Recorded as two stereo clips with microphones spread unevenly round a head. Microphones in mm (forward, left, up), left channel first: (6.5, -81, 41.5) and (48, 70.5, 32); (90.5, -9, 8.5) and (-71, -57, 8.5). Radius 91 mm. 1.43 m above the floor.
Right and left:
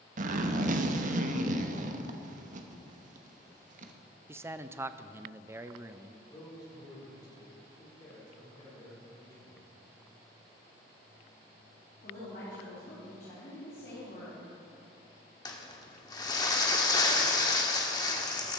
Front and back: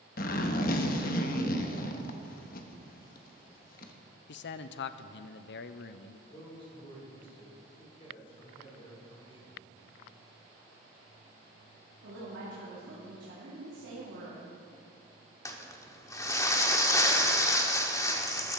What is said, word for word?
He sat and talked to him in the very room. The little white turtles looked at each other and didn't say a word.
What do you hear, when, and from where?
0.2 s a zipper: 45° left, 1.0 m
4.3 s a man speaking: straight ahead, 0.5 m
6.3 s a man speaking: 40° right, 5 m
12.0 s a woman speaking: 145° right, 3 m
15.4 s crumpling: 50° right, 1.3 m